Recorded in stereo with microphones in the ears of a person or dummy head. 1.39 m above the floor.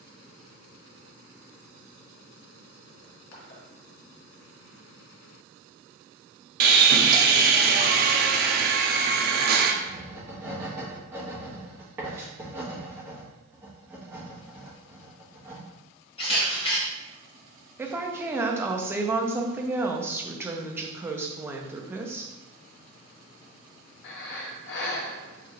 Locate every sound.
3.0 s crushing: 70° left (ahead or behind), 1.8 m
6.6 s sawing: 55° right (ahead or behind), 0.5 m
9.8 s writing: 15° right (ahead or behind), 1.2 m
16.2 s a camera shutter: 30° left (ahead or behind), 1.1 m
17.8 s a woman speaking: 15° right (ahead or behind), 0.6 m
24.0 s breathing: 60° left (ahead or behind), 0.6 m